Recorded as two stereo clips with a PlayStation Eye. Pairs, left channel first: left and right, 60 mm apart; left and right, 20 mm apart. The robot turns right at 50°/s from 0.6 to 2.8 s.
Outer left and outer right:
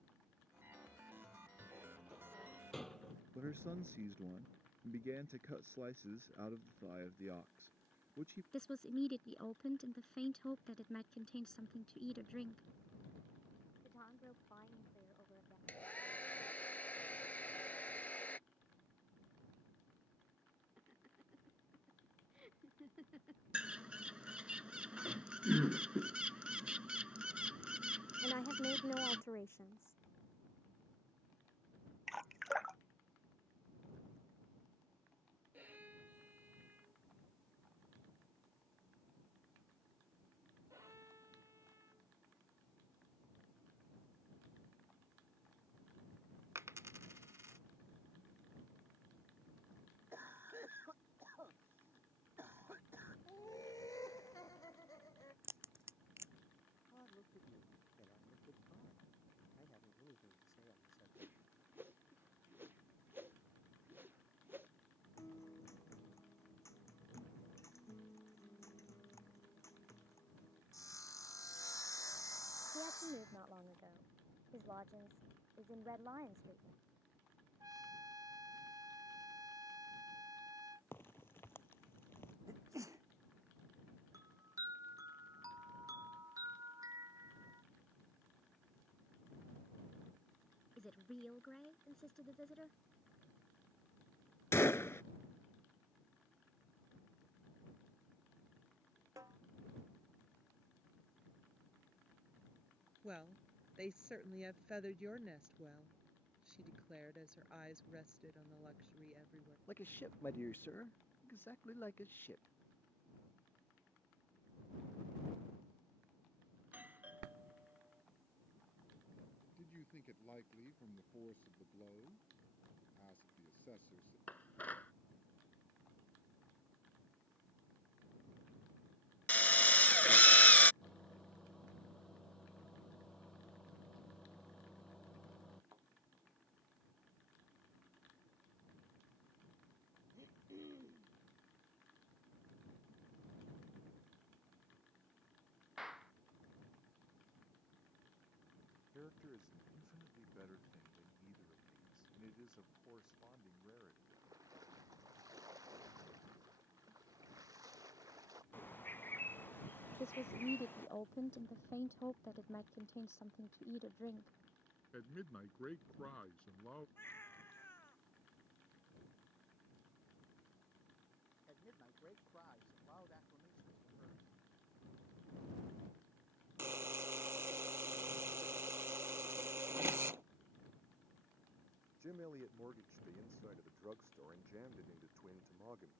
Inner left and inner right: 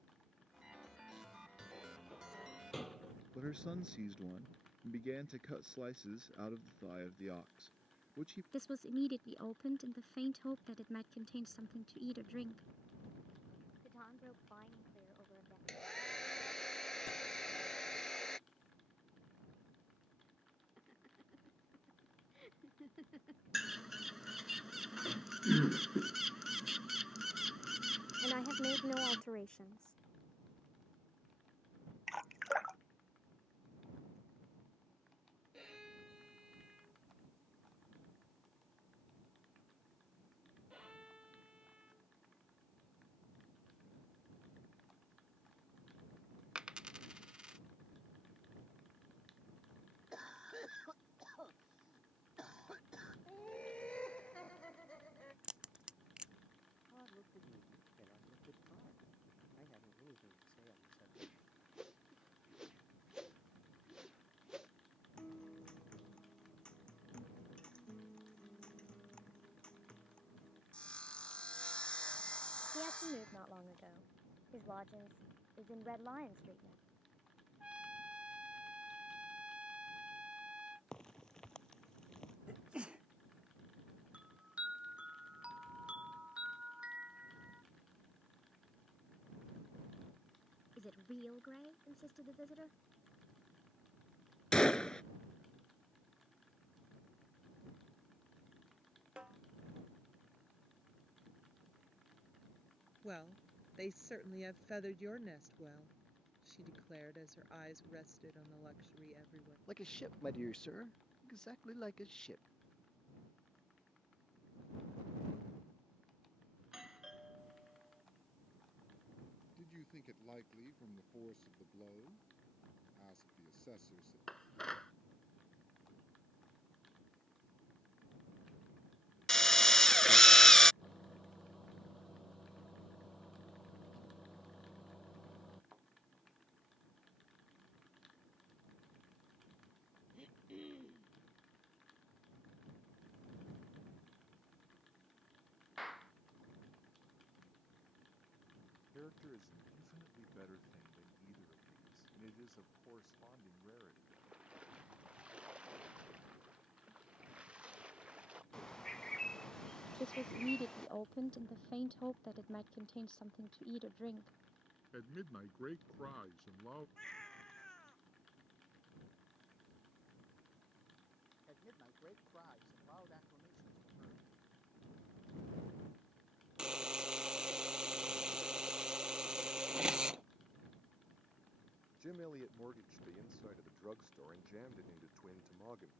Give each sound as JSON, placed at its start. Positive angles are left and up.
{"t": 1.6, "sound": "a cupboard door", "side_deg": -50}
{"t": 3.4, "sound": "a man speaking", "side_deg": -45}
{"t": 8.5, "sound": "a woman speaking", "side_deg": 10}
{"t": 13.8, "sound": "a woman speaking", "side_deg": 50}
{"t": 15.7, "sound": "a hair dryer", "side_deg": 30}
{"t": 20.8, "sound": "laughter", "side_deg": -15}
{"t": 23.5, "sound": "a bird", "side_deg": -20}
{"t": 28.2, "sound": "a woman speaking", "side_deg": 45}
{"t": 32.1, "sound": "dripping", "side_deg": 0}
{"t": 35.5, "sound": "a violin", "side_deg": -30}
{"t": 40.7, "sound": "a violin", "side_deg": -60}
{"t": 46.5, "sound": "a dropped coin", "side_deg": -50}
{"t": 50.1, "sound": "a cough", "side_deg": -40}
{"t": 53.3, "sound": "laughter", "side_deg": 75}
{"t": 55.4, "sound": "a crack", "side_deg": -50}
{"t": 56.9, "sound": "a man speaking", "side_deg": 65}
{"t": 61.1, "sound": "a whoosh", "side_deg": -35}
{"t": 65.2, "sound": "a guitar", "side_deg": 55}
{"t": 70.7, "sound": "sawing", "side_deg": 70}
{"t": 72.7, "sound": "a woman speaking", "side_deg": -70}
{"t": 77.6, "sound": "a trumpet", "side_deg": -80}
{"t": 80.9, "sound": "a crack", "side_deg": 45}
{"t": 82.5, "sound": "a sneeze", "side_deg": -65}
{"t": 84.1, "sound": "a chime", "side_deg": -80}
{"t": 90.8, "sound": "a woman speaking", "side_deg": 5}
{"t": 94.5, "sound": "a gunshot", "side_deg": 45}
{"t": 99.2, "sound": "a snare drum", "side_deg": -65}
{"t": 103.0, "sound": "a woman speaking", "side_deg": -15}
{"t": 109.7, "sound": "a man speaking", "side_deg": 35}
{"t": 116.6, "sound": "a doorbell", "side_deg": -30}
{"t": 119.6, "sound": "a man speaking", "side_deg": 30}
{"t": 124.3, "sound": "dishes clattering", "side_deg": 30}
{"t": 129.3, "sound": "a drill", "side_deg": 30}
{"t": 130.8, "sound": "a microwave", "side_deg": 10}
{"t": 135.7, "sound": "a thud", "side_deg": -70}
{"t": 140.1, "sound": "throat clearing", "side_deg": -60}
{"t": 145.8, "sound": "a clap", "side_deg": -5}
{"t": 148.9, "sound": "a man speaking", "side_deg": -15}
{"t": 154.1, "sound": "a splash", "side_deg": -80}
{"t": 158.5, "sound": "a bird", "side_deg": 35}
{"t": 160.0, "sound": "a woman speaking", "side_deg": 50}
{"t": 164.9, "sound": "a man speaking", "side_deg": 20}
{"t": 167.0, "sound": "a baby crying", "side_deg": 40}
{"t": 171.5, "sound": "a man speaking", "side_deg": 20}
{"t": 176.6, "sound": "a buzzer", "side_deg": -45}
{"t": 182.0, "sound": "a man speaking", "side_deg": -45}